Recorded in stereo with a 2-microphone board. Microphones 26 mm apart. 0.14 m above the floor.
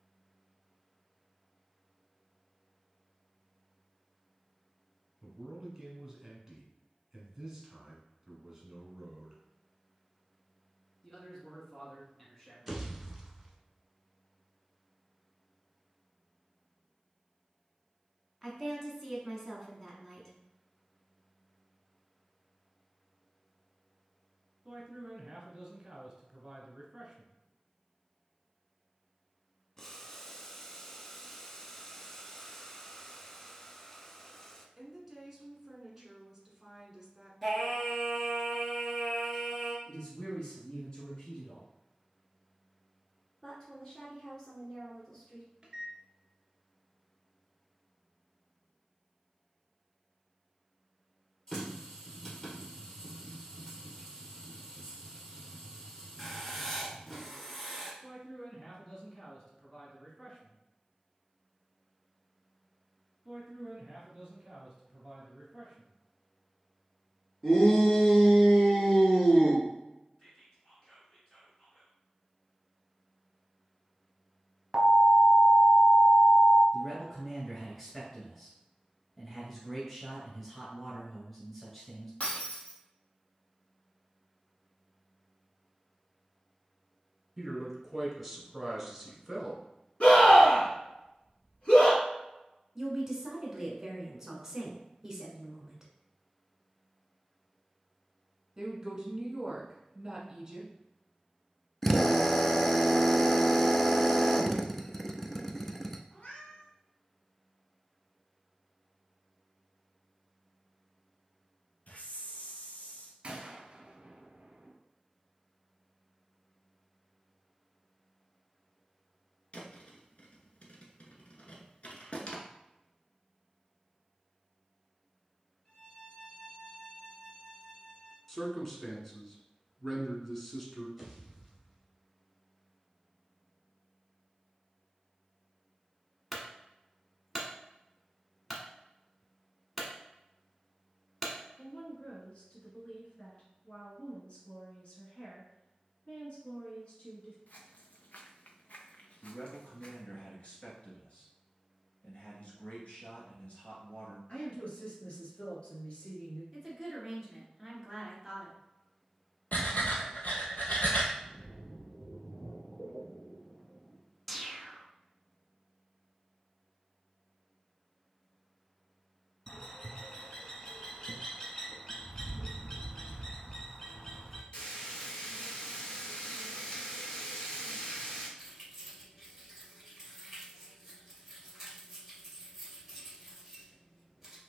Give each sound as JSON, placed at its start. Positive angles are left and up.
{"t": 5.2, "sound": "a man speaking", "side_deg": -15, "distance_m": 1.6}
{"t": 11.0, "sound": "a man speaking", "side_deg": 20, "distance_m": 1.1}
{"t": 12.7, "sound": "a pop", "side_deg": 0, "distance_m": 1.2}
{"t": 18.4, "sound": "a woman speaking", "side_deg": 10, "distance_m": 1.3}
{"t": 24.6, "sound": "a man speaking", "side_deg": -25, "distance_m": 1.3}
{"t": 29.8, "sound": "boiling", "side_deg": 20, "distance_m": 0.6}
{"t": 34.8, "sound": "a woman speaking", "side_deg": -10, "distance_m": 1.3}
{"t": 37.4, "sound": "singing", "side_deg": 10, "distance_m": 1.2}
{"t": 39.9, "sound": "a man speaking", "side_deg": 30, "distance_m": 1.3}
{"t": 43.4, "sound": "a woman speaking", "side_deg": 15, "distance_m": 1.7}
{"t": 45.6, "sound": "a microwave", "side_deg": -20, "distance_m": 1.4}
{"t": 51.5, "sound": "a running tap", "side_deg": 25, "distance_m": 2.5}
{"t": 56.2, "sound": "writing", "side_deg": 10, "distance_m": 1.2}
{"t": 58.0, "sound": "a man speaking", "side_deg": 25, "distance_m": 1.6}
{"t": 63.2, "sound": "a man speaking", "side_deg": -20, "distance_m": 1.9}
{"t": 67.4, "sound": "a shout", "side_deg": 15, "distance_m": 1.8}
{"t": 70.2, "sound": "whispering", "side_deg": 30, "distance_m": 1.4}
{"t": 74.7, "sound": "an alarm", "side_deg": -30, "distance_m": 1.2}
{"t": 76.7, "sound": "a man speaking", "side_deg": 5, "distance_m": 1.7}
{"t": 82.2, "sound": "breaking glass", "side_deg": 50, "distance_m": 2.0}
{"t": 87.4, "sound": "a man speaking", "side_deg": 5, "distance_m": 1.7}
{"t": 90.0, "sound": "a scream", "side_deg": 45, "distance_m": 2.0}
{"t": 92.8, "sound": "a woman speaking", "side_deg": -15, "distance_m": 1.2}
{"t": 98.6, "sound": "a woman speaking", "side_deg": -25, "distance_m": 1.2}
{"t": 101.8, "sound": "a drill", "side_deg": 10, "distance_m": 0.5}
{"t": 106.1, "sound": "a cat meowing", "side_deg": 55, "distance_m": 1.6}
{"t": 111.9, "sound": "a hiss", "side_deg": 70, "distance_m": 1.0}
{"t": 113.2, "sound": "a gunshot", "side_deg": -45, "distance_m": 1.1}
{"t": 119.5, "sound": "a thud", "side_deg": 50, "distance_m": 0.9}
{"t": 125.7, "sound": "a violin", "side_deg": 25, "distance_m": 1.6}
{"t": 128.3, "sound": "a man speaking", "side_deg": 15, "distance_m": 1.2}
{"t": 131.0, "sound": "a pop", "side_deg": 10, "distance_m": 2.0}
{"t": 136.3, "sound": "a clunk", "side_deg": 0, "distance_m": 1.2}
{"t": 141.6, "sound": "a woman speaking", "side_deg": 40, "distance_m": 1.3}
{"t": 147.5, "sound": "footsteps", "side_deg": 80, "distance_m": 1.1}
{"t": 149.2, "sound": "a man speaking", "side_deg": 50, "distance_m": 1.8}
{"t": 154.3, "sound": "a woman speaking", "side_deg": 50, "distance_m": 2.5}
{"t": 156.5, "sound": "a woman speaking", "side_deg": 0, "distance_m": 1.8}
{"t": 159.5, "sound": "breathing", "side_deg": 75, "distance_m": 1.2}
{"t": 161.1, "sound": "a splash", "side_deg": 55, "distance_m": 2.5}
{"t": 164.3, "sound": "a whoosh", "side_deg": 5, "distance_m": 0.5}
{"t": 169.5, "sound": "a bird", "side_deg": 25, "distance_m": 1.0}
{"t": 174.5, "sound": "frying", "side_deg": 45, "distance_m": 2.0}
{"t": 178.4, "sound": "keys jangling", "side_deg": -5, "distance_m": 2.0}